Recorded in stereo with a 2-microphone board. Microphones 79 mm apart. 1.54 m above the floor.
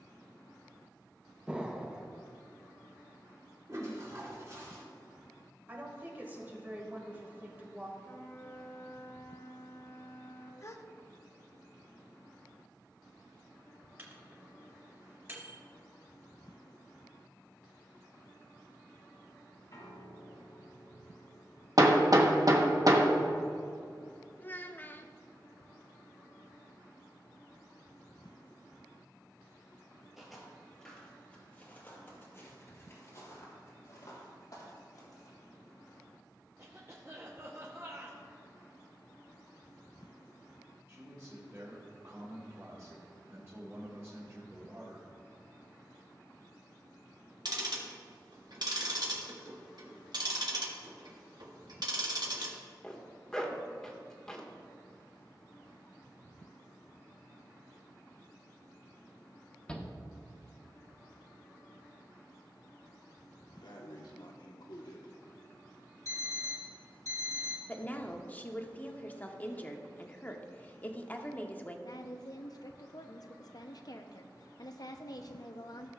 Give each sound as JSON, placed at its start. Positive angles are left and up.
{"t": 1.5, "sound": "an explosion", "side_deg": -15, "distance_m": 0.7}
{"t": 3.7, "sound": "a toilet flushing", "side_deg": -50, "distance_m": 3.0}
{"t": 5.7, "sound": "a woman speaking", "side_deg": -25, "distance_m": 1.9}
{"t": 8.0, "sound": "a flute", "side_deg": 35, "distance_m": 1.0}
{"t": 10.6, "sound": "a gasp", "side_deg": 40, "distance_m": 0.5}
{"t": 14.0, "sound": "a microwave", "side_deg": -30, "distance_m": 2.0}
{"t": 19.7, "sound": "a piano", "side_deg": 55, "distance_m": 2.0}
{"t": 21.8, "sound": "hammering", "side_deg": -55, "distance_m": 1.0}
{"t": 24.4, "sound": "a child speaking", "side_deg": 25, "distance_m": 0.6}
{"t": 30.2, "sound": "footsteps", "side_deg": -5, "distance_m": 2.0}
{"t": 36.6, "sound": "a cough", "side_deg": -35, "distance_m": 0.9}
{"t": 40.9, "sound": "a man speaking", "side_deg": -35, "distance_m": 1.3}
{"t": 47.5, "sound": "ticking", "side_deg": -65, "distance_m": 1.4}
{"t": 52.8, "sound": "a zipper", "side_deg": 5, "distance_m": 1.2}
{"t": 59.7, "sound": "a shout", "side_deg": 15, "distance_m": 0.9}
{"t": 63.6, "sound": "breathing", "side_deg": 75, "distance_m": 1.2}
{"t": 66.0, "sound": "an alarm clock", "side_deg": -45, "distance_m": 3.0}
{"t": 67.7, "sound": "a woman speaking", "side_deg": 20, "distance_m": 0.8}
{"t": 71.8, "sound": "a woman speaking", "side_deg": 55, "distance_m": 0.7}